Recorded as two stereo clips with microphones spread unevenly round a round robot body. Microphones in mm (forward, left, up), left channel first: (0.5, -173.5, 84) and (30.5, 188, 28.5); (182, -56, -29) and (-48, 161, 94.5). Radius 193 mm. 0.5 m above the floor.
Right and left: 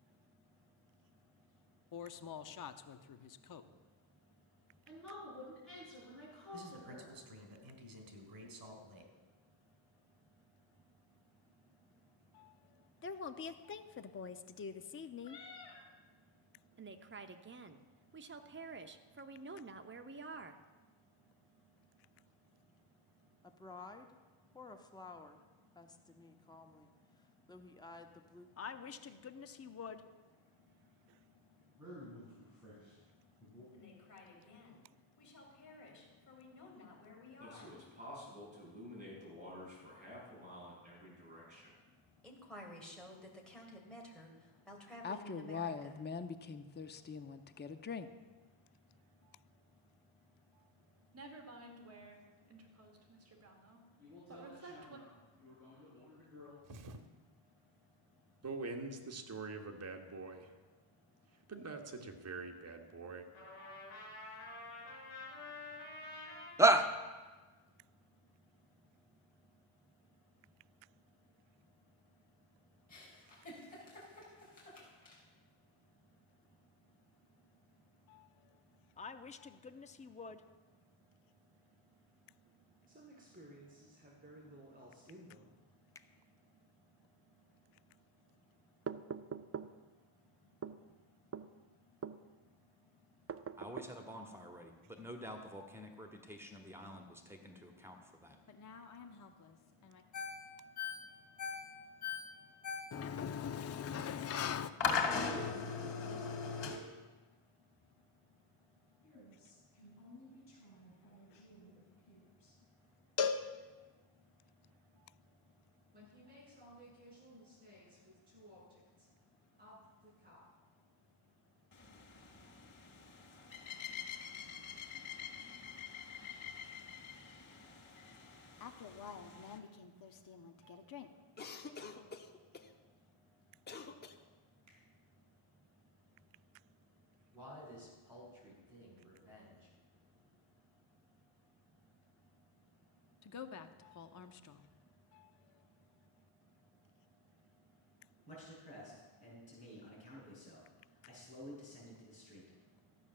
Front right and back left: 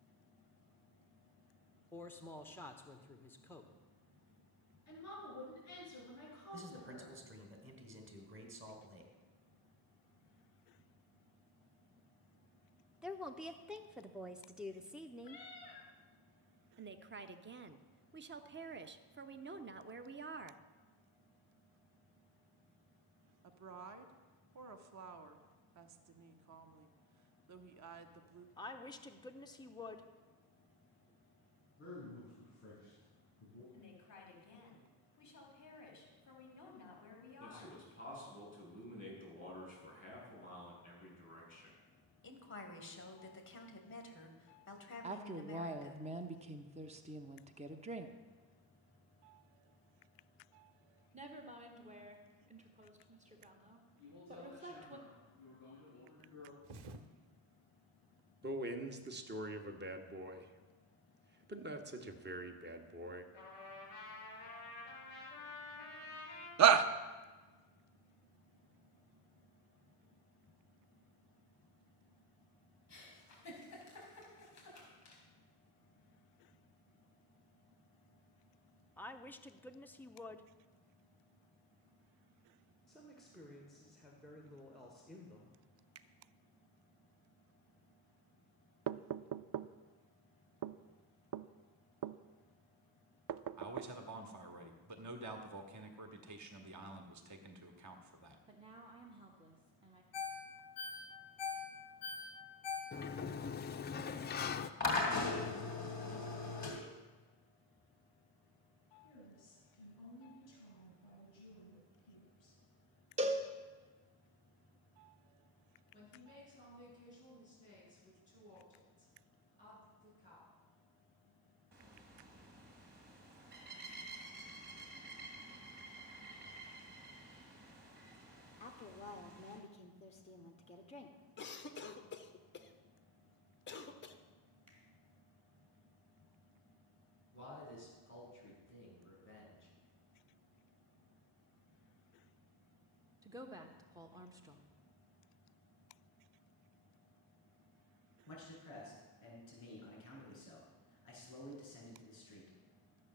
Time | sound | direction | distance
1.9 | a man speaking | 95° right | 0.9 m
4.9 | a woman speaking | 5° right | 6.5 m
6.5 | a man speaking | 75° left | 2.5 m
13.0 | a woman speaking | 75° right | 0.7 m
15.2 | a cat meowing | 65° right | 3 m
16.8 | a woman speaking | 65° left | 0.9 m
23.4 | a woman speaking | straight behind | 0.9 m
28.6 | a woman speaking | 60° right | 0.8 m
31.8 | a man speaking | straight ahead | 5 m
33.7 | a woman speaking | 50° right | 4 m
37.4 | a man speaking | 15° left | 6 m
42.2 | a woman speaking | 5° right | 2.5 m
45.0 | a woman speaking | 125° right | 0.7 m
51.1 | a woman speaking | 55° left | 1.8 m
54.0 | a man speaking | 5° right | 7.5 m
56.6 | a thud | 125° left | 0.9 m
58.4 | a man speaking | 65° left | 1.3 m
63.3 | a trumpet | 45° right | 5.5 m
66.6 | a shout | 135° left | 0.7 m
72.9 | a giggle | 25° right | 4 m
79.0 | a woman speaking | 25° right | 0.7 m
82.9 | a man speaking | 30° left | 1.9 m
86.0 | a finger snap | 175° left | 0.5 m
88.9 | knocking | 105° left | 0.5 m
93.6 | a man speaking | 145° left | 1.4 m
98.5 | a woman speaking | 130° right | 0.9 m
100.1 | a ringtone | 50° right | 3 m
102.9 | a sliding door | 45° right | 0.6 m
104.8 | a drill | 95° right | 2 m
109.0 | a woman speaking | 45° right | 6.5 m
113.2 | a cowbell | 140° right | 0.9 m
115.9 | a woman speaking | 20° left | 7.5 m
121.7 | a bird | 155° right | 1.6 m
128.6 | a woman speaking | 80° right | 0.9 m
131.4 | a cough | 30° right | 1.1 m
134.7 | a finger snap | 40° left | 3.5 m
137.3 | a man speaking | 5° left | 5.5 m
143.2 | a woman speaking | 120° right | 0.9 m
148.3 | a man speaking | 25° right | 6.5 m